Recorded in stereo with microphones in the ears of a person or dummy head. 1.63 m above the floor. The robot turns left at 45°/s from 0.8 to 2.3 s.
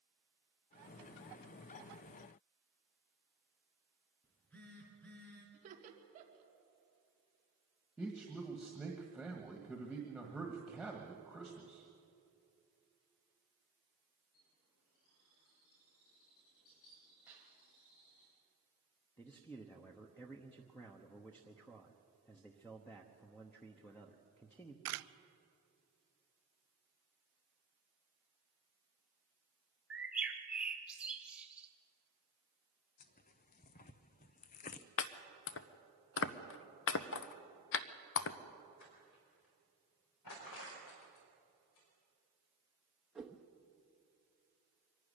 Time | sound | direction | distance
4.2 | a phone buzzing | 10° left (ahead or behind) | 4.5 m
5.5 | laughter | 40° right (ahead or behind) | 2.5 m
8.0 | a man speaking | centre (ahead or behind) | 1.6 m
14.3 | a bird | 80° left | 9.5 m
17.3 | dishes clattering | 10° right (ahead or behind) | 5 m
19.2 | a man speaking | 5° left (ahead or behind) | 1.0 m
24.9 | a camera shutter | 70° right (ahead or behind) | 0.6 m
29.9 | a bird | 5° right (ahead or behind) | 1.6 m
33.0 | tearing paper | 40° left (ahead or behind) | 0.7 m
35.0 | chopping | 70° left (ahead or behind) | 0.9 m
38.8 | crushing | 80° left | 4.5 m
43.1 | a whoosh | centre (ahead or behind) | 1.1 m